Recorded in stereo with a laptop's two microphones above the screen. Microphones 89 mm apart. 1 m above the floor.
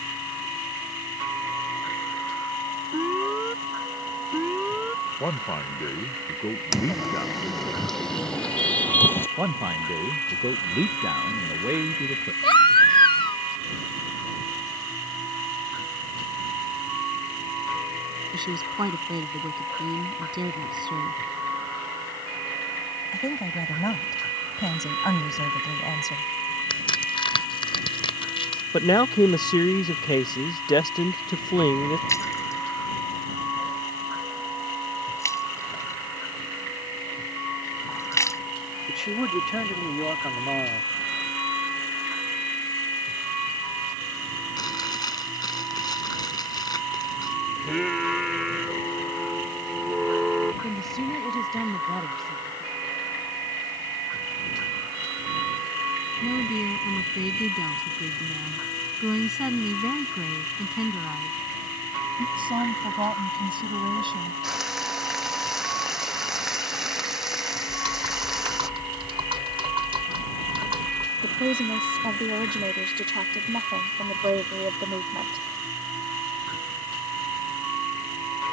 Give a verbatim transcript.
One fine day, the goat leaped down. One fine day, the goat leaped down and away to the cliff. She was quite afraid of the wicked queen and dared not stir. I think I'd rather not, Pansy unreservedly answered. But now came a series of cases destined to fling the... But she would return to New York on the morrow. Then the sooner it is done, the better, said the No, dear, I'm afraid you don't, agreed the man, growing suddenly very grave and tender-eyed. It's some forgotten consideration. The craziness of the originators detracted nothing from the bravery of the movement.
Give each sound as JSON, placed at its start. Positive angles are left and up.
{"t": 2.9, "sound": "an alarm", "side_deg": -15}
{"t": 5.2, "sound": "a man speaking", "side_deg": 30}
{"t": 6.7, "sound": "footsteps", "side_deg": -5}
{"t": 9.4, "sound": "a man speaking", "side_deg": -25}
{"t": 12.4, "sound": "a baby crying", "side_deg": 60}
{"t": 18.3, "sound": "a woman speaking", "side_deg": -55}
{"t": 23.1, "sound": "a woman speaking", "side_deg": 40}
{"t": 26.7, "sound": "a crack", "side_deg": 80}
{"t": 28.7, "sound": "a man speaking", "side_deg": 50}
{"t": 32.1, "sound": "a splash", "side_deg": 35}
{"t": 38.9, "sound": "a man speaking", "side_deg": -5}
{"t": 44.6, "sound": "chewing", "side_deg": 50}
{"t": 47.6, "sound": "singing", "side_deg": 0}
{"t": 50.6, "sound": "a woman speaking", "side_deg": 5}
{"t": 56.2, "sound": "a woman speaking", "side_deg": -10}
{"t": 62.4, "sound": "a woman speaking", "side_deg": -65}
{"t": 64.4, "sound": "frying", "side_deg": -5}
{"t": 67.7, "sound": "typing on a keyboard", "side_deg": -80}
{"t": 71.2, "sound": "a woman speaking", "side_deg": -65}